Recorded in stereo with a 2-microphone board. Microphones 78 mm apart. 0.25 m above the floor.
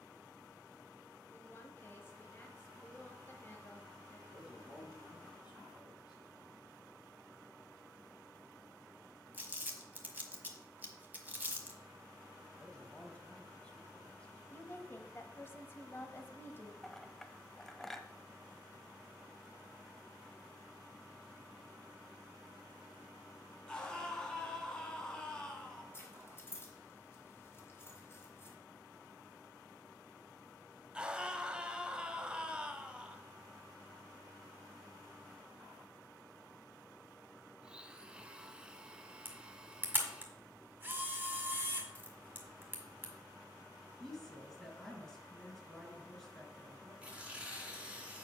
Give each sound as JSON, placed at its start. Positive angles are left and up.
{"t": 1.3, "sound": "a woman speaking", "side_deg": 30, "distance_m": 1.0}
{"t": 4.3, "sound": "a man speaking", "side_deg": 60, "distance_m": 3.0}
{"t": 9.3, "sound": "crumpling", "side_deg": -20, "distance_m": 1.2}
{"t": 12.6, "sound": "a man speaking", "side_deg": 15, "distance_m": 1.4}
{"t": 14.5, "sound": "a woman speaking", "side_deg": 30, "distance_m": 1.0}
{"t": 16.8, "sound": "a clink", "side_deg": 5, "distance_m": 0.6}
{"t": 23.7, "sound": "a scream", "side_deg": 10, "distance_m": 2.0}
{"t": 25.9, "sound": "keys jangling", "side_deg": 30, "distance_m": 2.0}
{"t": 30.9, "sound": "a scream", "side_deg": -10, "distance_m": 1.0}
{"t": 37.6, "sound": "a blender", "side_deg": -15, "distance_m": 0.6}
{"t": 39.2, "sound": "a camera shutter", "side_deg": -25, "distance_m": 1.7}
{"t": 44.0, "sound": "a woman speaking", "side_deg": 10, "distance_m": 3.0}
{"t": 47.0, "sound": "tearing paper", "side_deg": -15, "distance_m": 2.0}